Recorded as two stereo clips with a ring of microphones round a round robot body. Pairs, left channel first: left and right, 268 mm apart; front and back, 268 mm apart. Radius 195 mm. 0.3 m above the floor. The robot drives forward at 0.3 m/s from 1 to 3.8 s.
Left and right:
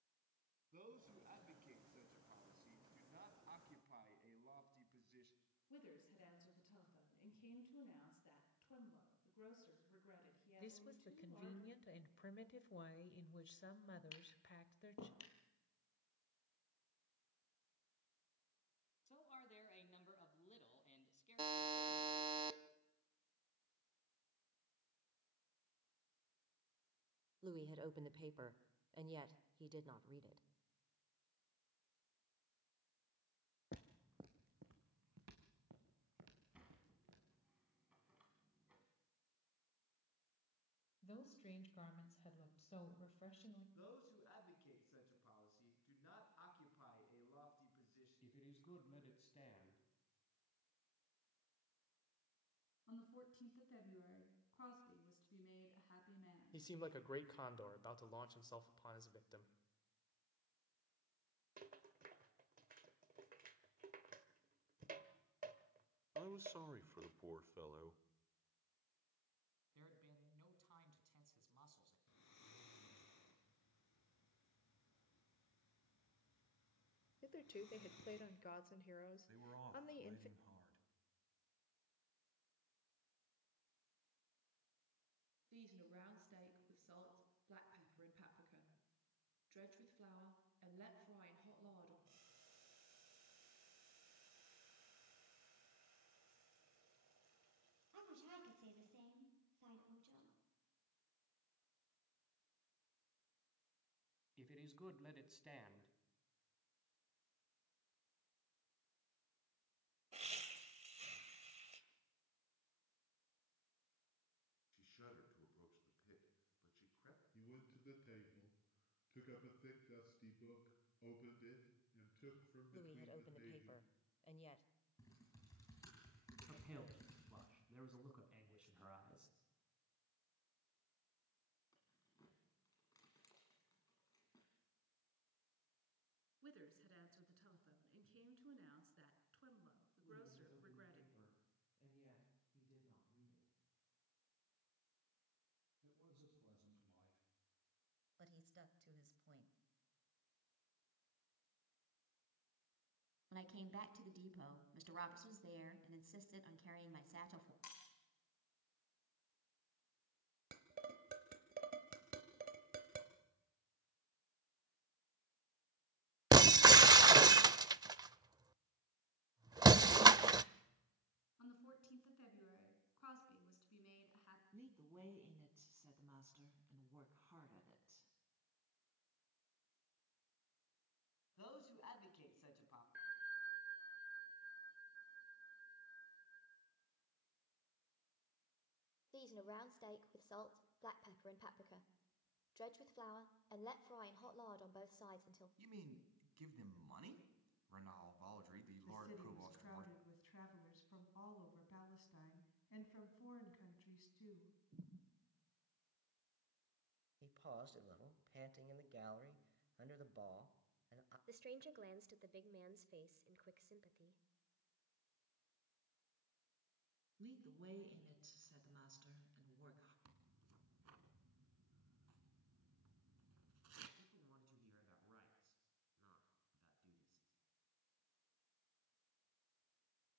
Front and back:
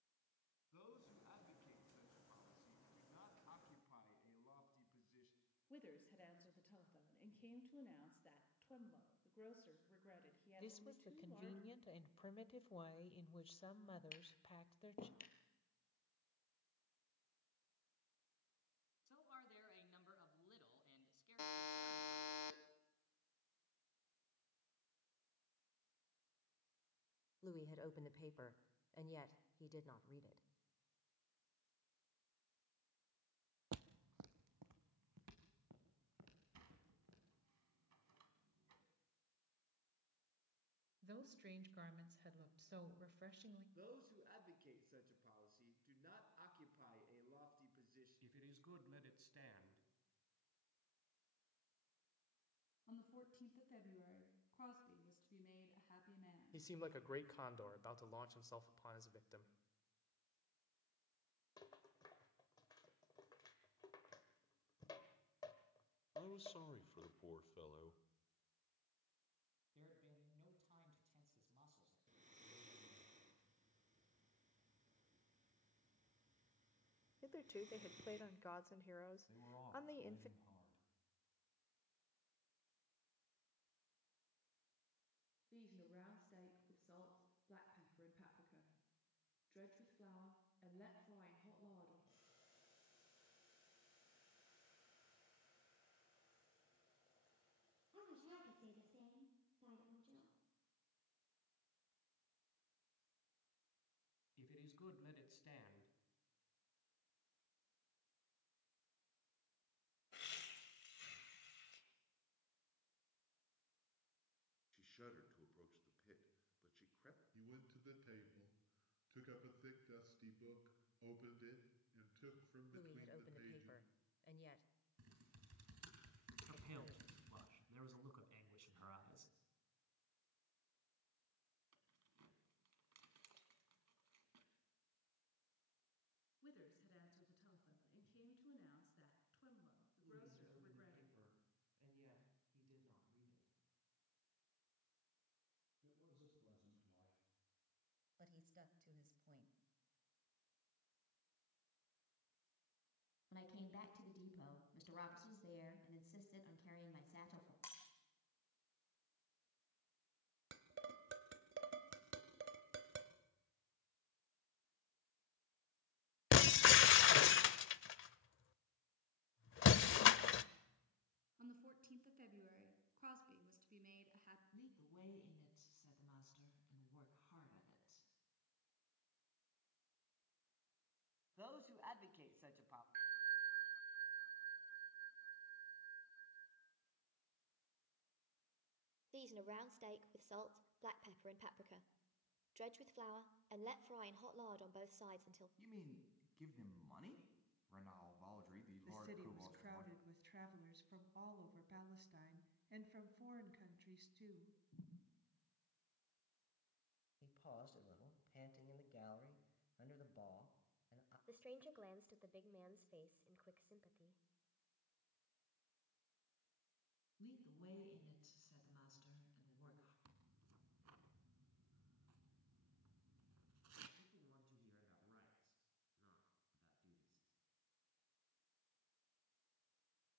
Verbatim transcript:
Those who advocate such a policy do not occupy a lofty position. Withers had answered the telephone and came to announce that Twemlow, the grocer, regretted he had This only was the two large convenient and primitive way in which some mothers packed their ch- So are there a number of little and scarcely Louis had opened the paper, and yet he did not read it. Those strange garments had looked so refreshingly. Those who advocate such a policy do not occupy a lofty position. If it is good, let it stand. On the fourteenth of February, Crosby was to be made a happy man. He seemed like a great condor about to launch himself upon his victim. I was sorry for the poor fellow. There had been no time to tense his muscles. Hitherto they had played on gods and heroes, they were on the infant. Hard. Season a round steak with salt, black pepper and paprika. Dredge with flour and let fry in hot lard. I wish I could say the same, sighed Ojo. If it is good, let it stand. She shuddered to approach the pit, but she crept. He went to the table, took up a thick dusty book, opened it, and took from between Louis had opened the, the paper, and yet... Her pale face flushed. There was a look of anguish in her eyes. Withers had answered the telephone and came to announce that Twemlow, the grocer, regretted... Paper, and yet he did not read it. It was a pleasant life. But he stuck to his point. When I came back to the depot, Mister Roberts was there and insisted on carrying my satchel for... On the fourteenth of February, Crosby was to be made a happy... Lead the way in it, said the master, and work hard at it. Those who advocate such a policy... Season a round steak with salt, black pepper and paprika. Dredge with flour and let fry in hot lard on both sides until... You mean give them money? Renal Baldry, the, the Lord city Provost was crowded Lord. With travelers from all over Palestine and from foreign countries too. He paused a little, panting in the gallery, under the ball, and... I- the stranger glanced at the big man's face in quick sympathy. Lead the way in it, said the master, and work. People want to hear about rights, not about duties.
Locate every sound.
0.7 s a man speaking: 35° right, 4 m; by 5.3 s 45° right, 3 m
5.7 s a woman speaking: 85° left, 7 m
10.6 s a woman speaking: 65° left, 1.2 m
14.1 s tapping: 60° left, 2 m
19.1 s a man speaking: 25° left, 3 m
21.4 s a buzzer: 15° right, 0.9 m
27.4 s a woman speaking: 55° right, 0.9 m
33.7 s footsteps: 150° left, 0.6 m; by 37.3 s 125° right, 3 m
36.5 s a sliding door: 175° right, 1.8 m
41.0 s a woman speaking: 150° left, 1.6 m
43.8 s a man speaking: 125° left, 4 m
48.2 s a man speaking: 160° left, 2.5 m
52.9 s a woman speaking: 55° left, 3 m
56.5 s a man speaking: 50° left, 1.3 m
61.6 s a rattle: 65° right, 1.2 m
66.2 s a man speaking: 25° right, 1.0 m
69.8 s a man speaking: 110° right, 3 m
72.1 s snoring: 120° left, 3.5 m
77.2 s a woman speaking: 75° left, 1.0 m
79.3 s a man speaking: 70° right, 3 m
85.5 s a woman speaking: 85° right, 5 m
92.0 s boiling: 80° right, 7 m
97.9 s a woman speaking: 105° right, 7.5 m
104.4 s a man speaking: 5° right, 2.5 m
110.1 s laughter: 35° right, 2 m
114.7 s a man speaking: 90° left, 5.5 m
117.3 s a man speaking: 155° left, 4.5 m
122.7 s a woman speaking: 30° left, 1.3 m
125.0 s typing on a keyboard: 170° left, 3 m
126.5 s a man speaking: 175° right, 3 m
131.7 s keys jangling: 170° left, 1.9 m
136.4 s a woman speaking: 55° right, 4.5 m
140.0 s a woman speaking: 160° left, 9 m
145.8 s a man speaking: 120° right, 7.5 m
148.2 s a woman speaking: 125° right, 1.4 m
153.3 s a woman speaking: 55° right, 3 m
157.6 s breaking glass: 80° left, 6 m
160.5 s dishes clattering: 145° right, 0.9 m
166.3 s breaking glass: 15° right, 0.6 m
171.4 s a woman speaking: 125° left, 3.5 m
174.5 s a woman speaking: 10° right, 3 m
181.4 s a man speaking: 100° left, 3 m
182.9 s a bell: 175° right, 1.9 m
189.1 s a woman speaking: 150° left, 0.9 m
195.6 s a man speaking: 90° right, 2.5 m
198.9 s a woman speaking: 135° left, 2.5 m
204.7 s a thud: 40° right, 4 m
207.2 s a man speaking: 55° right, 1.4 m
211.3 s a woman speaking: 100° right, 1.0 m
217.2 s a woman speaking: 50° right, 4.5 m
220.1 s tearing paper: 135° right, 0.9 m
224.0 s a man speaking: 125° right, 3 m